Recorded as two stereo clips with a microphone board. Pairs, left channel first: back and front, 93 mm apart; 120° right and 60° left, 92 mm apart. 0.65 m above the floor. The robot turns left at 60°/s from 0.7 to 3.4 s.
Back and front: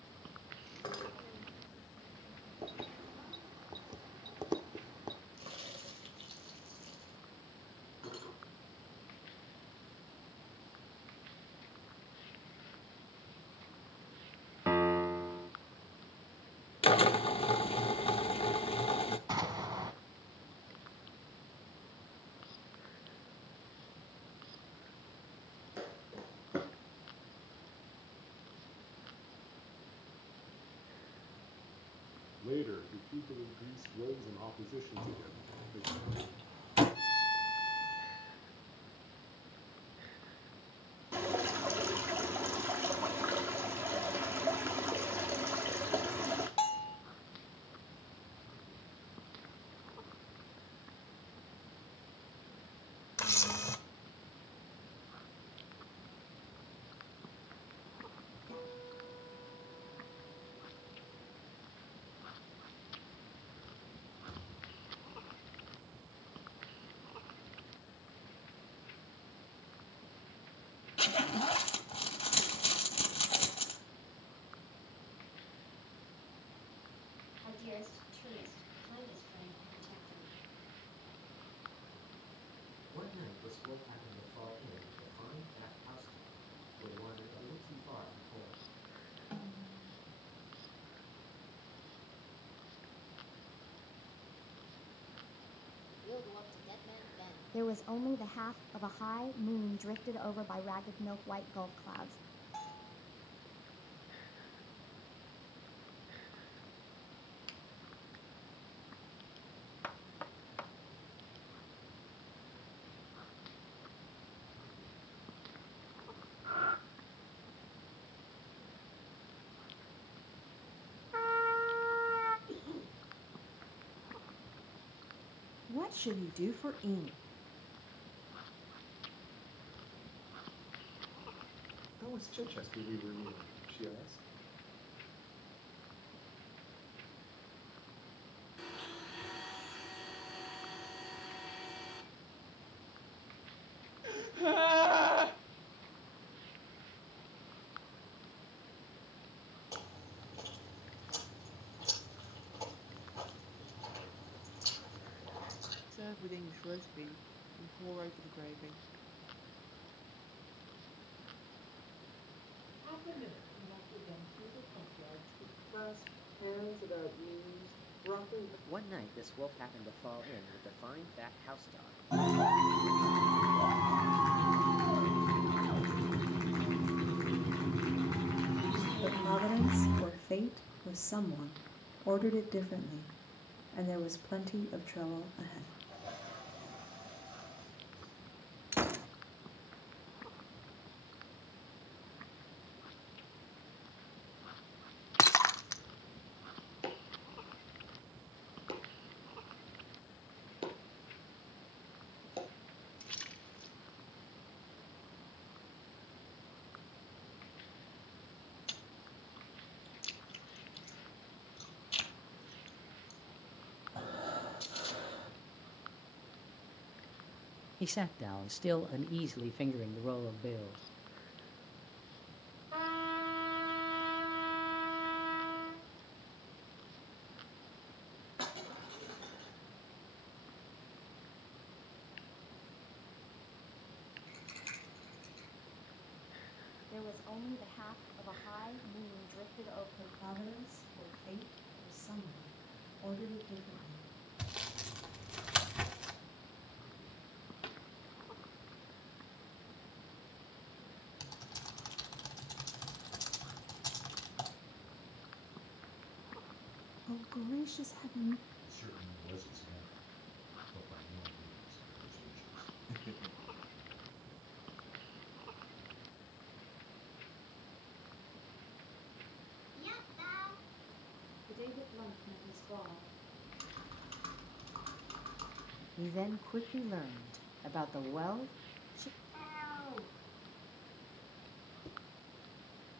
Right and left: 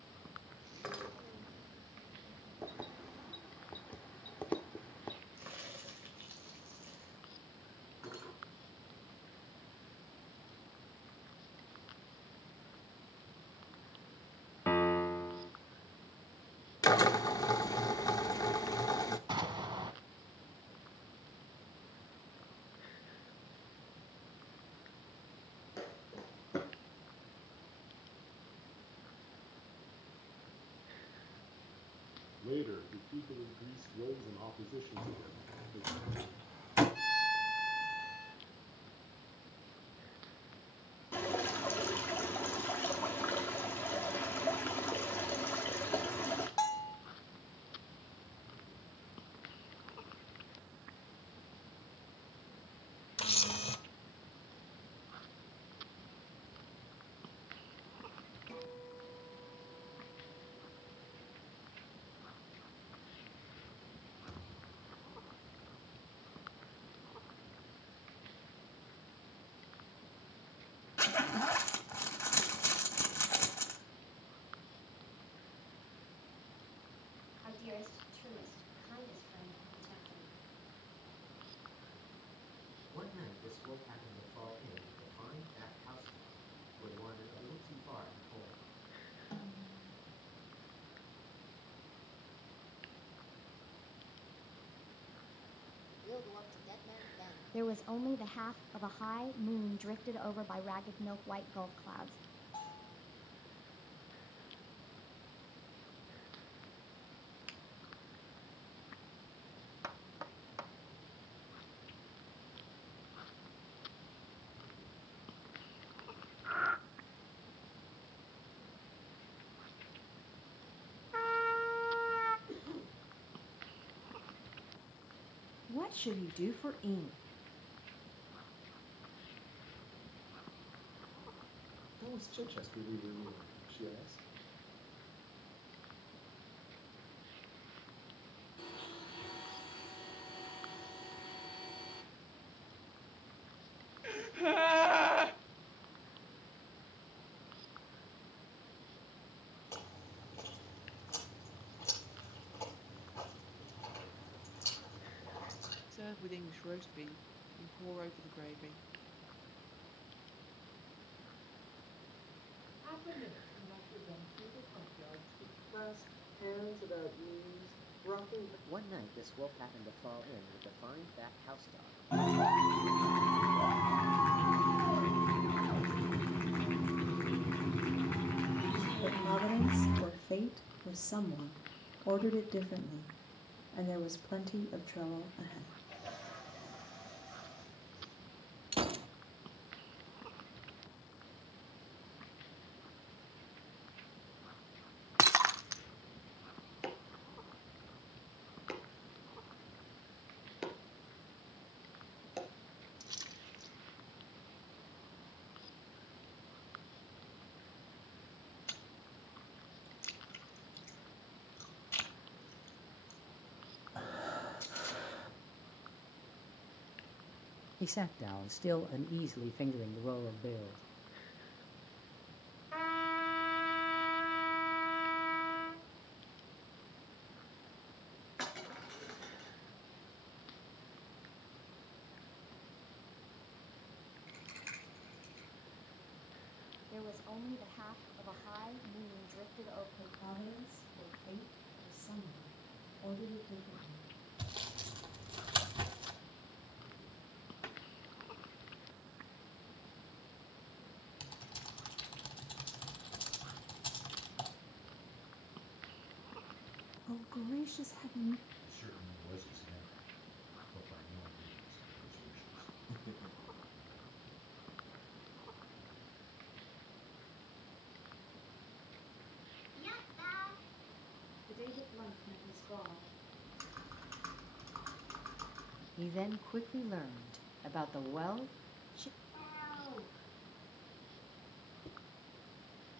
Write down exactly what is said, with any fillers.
Later, the people of Greece rose in opposition to him. Our dearest, truest, kindest friend and protector. One night, Bossuet happened to fall in with a fine, fat housewife who had wandered a little too far from home. We'll go up to Dead Man's Bend. There was only the half of a high moon drifted over by ragged milk-white gulf clouds. What should he do for Enid? That was Chichester we were near, she asked. Serve with English roast beef and pour over the gravy. Half a minute conducted them through the courtyard to clasped hands about knees, rocking. One night, this wolf happened to fall in with a fine, fat house dog. But Providence, or fate, or someone ordered it differently, and there was plenty of trouble ahead. He sat down, still uneasily fingering the roll of bills. There was only the half of a high moon drifted over. But Providence, or fate, or someone ordered it differently. Oh, gracious heaven. It certainly was his handwriting, but by no means his wishes. Fiesta! The day that Blunt met his scrawl. He then quickly learned about the wealth. Ow!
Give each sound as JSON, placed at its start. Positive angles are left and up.
{"t": 0.8, "sound": "cutlery clinking", "azimuth_deg": 145, "distance_m": 2.0}
{"t": 2.6, "sound": "keys jangling", "azimuth_deg": 0, "distance_m": 0.8}
{"t": 5.4, "sound": "a crack", "azimuth_deg": -5, "distance_m": 2.5}
{"t": 8.0, "sound": "cutlery clinking", "azimuth_deg": 0, "distance_m": 5.0}
{"t": 14.7, "sound": "a piano", "azimuth_deg": -60, "distance_m": 0.5}
{"t": 16.8, "sound": "a drill", "azimuth_deg": -170, "distance_m": 0.7}
{"t": 19.3, "sound": "an explosion", "azimuth_deg": 35, "distance_m": 0.8}
{"t": 25.8, "sound": "footsteps", "azimuth_deg": -65, "distance_m": 2.0}
{"t": 32.4, "sound": "a man speaking", "azimuth_deg": 40, "distance_m": 1.4}
{"t": 35.0, "sound": "a door slam", "azimuth_deg": 0, "distance_m": 2.0}
{"t": 37.0, "sound": "a violin", "azimuth_deg": 145, "distance_m": 1.5}
{"t": 41.1, "sound": "dripping", "azimuth_deg": -60, "distance_m": 1.5}
{"t": 46.6, "sound": "a bell", "azimuth_deg": -170, "distance_m": 0.6}
{"t": 53.2, "sound": "a camera shutter", "azimuth_deg": -120, "distance_m": 0.9}
{"t": 58.5, "sound": "a guitar", "azimuth_deg": -30, "distance_m": 4.5}
{"t": 64.3, "sound": "a thud", "azimuth_deg": -25, "distance_m": 2.5}
{"t": 71.0, "sound": "a zipper", "azimuth_deg": 180, "distance_m": 1.4}
{"t": 77.4, "sound": "a woman speaking", "azimuth_deg": -5, "distance_m": 5.5}
{"t": 82.9, "sound": "a man speaking", "azimuth_deg": -5, "distance_m": 6.0}
{"t": 89.3, "sound": "a snare drum", "azimuth_deg": -75, "distance_m": 2.0}
{"t": 96.0, "sound": "a woman speaking", "azimuth_deg": -165, "distance_m": 1.7}
{"t": 97.5, "sound": "a woman speaking", "azimuth_deg": 175, "distance_m": 0.6}
{"t": 102.5, "sound": "a bell", "azimuth_deg": -90, "distance_m": 4.0}
{"t": 107.5, "sound": "a finger snap", "azimuth_deg": -5, "distance_m": 0.9}
{"t": 109.8, "sound": "knocking", "azimuth_deg": 110, "distance_m": 0.6}
{"t": 116.4, "sound": "breathing", "azimuth_deg": -20, "distance_m": 0.5}
{"t": 121.1, "sound": "a trumpet", "azimuth_deg": -35, "distance_m": 1.0}
{"t": 122.5, "sound": "a cough", "azimuth_deg": -10, "distance_m": 4.5}
{"t": 125.7, "sound": "a woman speaking", "azimuth_deg": -55, "distance_m": 0.8}
{"t": 132.0, "sound": "a man speaking", "azimuth_deg": 75, "distance_m": 2.0}
{"t": 138.6, "sound": "a blender", "azimuth_deg": -90, "distance_m": 2.5}
{"t": 144.0, "sound": "a gasp", "azimuth_deg": -15, "distance_m": 0.9}
{"t": 149.7, "sound": "chewing", "azimuth_deg": -55, "distance_m": 8.5}
{"t": 155.9, "sound": "a woman speaking", "azimuth_deg": -30, "distance_m": 0.7}
{"t": 162.8, "sound": "a woman speaking", "azimuth_deg": -10, "distance_m": 7.0}
{"t": 165.4, "sound": "a woman speaking", "azimuth_deg": -155, "distance_m": 2.5}
{"t": 168.7, "sound": "a man speaking", "azimuth_deg": 80, "distance_m": 0.8}
{"t": 172.1, "sound": "a clap", "azimuth_deg": -50, "distance_m": 4.5}
{"t": 179.0, "sound": "a woman speaking", "azimuth_deg": -135, "distance_m": 1.5}
{"t": 185.9, "sound": "a toilet flushing", "azimuth_deg": -35, "distance_m": 6.0}
{"t": 188.7, "sound": "a gunshot", "azimuth_deg": 65, "distance_m": 0.5}
{"t": 195.2, "sound": "breaking glass", "azimuth_deg": 120, "distance_m": 0.6}
{"t": 196.8, "sound": "chopping", "azimuth_deg": -25, "distance_m": 2.5}
{"t": 203.0, "sound": "a splash", "azimuth_deg": 105, "distance_m": 0.8}
{"t": 208.7, "sound": "chewing", "azimuth_deg": 175, "distance_m": 1.5}
{"t": 213.9, "sound": "breathing", "azimuth_deg": -25, "distance_m": 3.5}
{"t": 217.8, "sound": "a man speaking", "azimuth_deg": -95, "distance_m": 0.6}
{"t": 222.7, "sound": "a trumpet", "azimuth_deg": -35, "distance_m": 3.0}
{"t": 228.4, "sound": "breaking glass", "azimuth_deg": -30, "distance_m": 5.0}
{"t": 234.3, "sound": "a rattle", "azimuth_deg": -5, "distance_m": 6.0}
{"t": 236.9, "sound": "a woman speaking", "azimuth_deg": 115, "distance_m": 1.2}
{"t": 240.0, "sound": "a woman speaking", "azimuth_deg": -95, "distance_m": 3.5}
{"t": 244.4, "sound": "sawing", "azimuth_deg": 80, "distance_m": 1.4}
{"t": 247.6, "sound": "a cupboard door", "azimuth_deg": -175, "distance_m": 1.1}
{"t": 251.2, "sound": "typing on a keyboard", "azimuth_deg": -135, "distance_m": 1.3}
{"t": 257.1, "sound": "a woman speaking", "azimuth_deg": -165, "distance_m": 0.7}
{"t": 258.6, "sound": "a man speaking", "azimuth_deg": -55, "distance_m": 8.5}
{"t": 262.9, "sound": "laughter", "azimuth_deg": -85, "distance_m": 4.0}
{"t": 269.8, "sound": "a woman speaking", "azimuth_deg": -45, "distance_m": 8.0}
{"t": 271.5, "sound": "a woman speaking", "azimuth_deg": -50, "distance_m": 8.0}
{"t": 273.5, "sound": "typing on a keyboard", "azimuth_deg": 0, "distance_m": 2.0}
{"t": 276.0, "sound": "a woman speaking", "azimuth_deg": -10, "distance_m": 0.9}
{"t": 279.2, "sound": "a cat meowing", "azimuth_deg": -95, "distance_m": 2.0}
{"t": 281.9, "sound": "a whoosh", "azimuth_deg": -120, "distance_m": 0.7}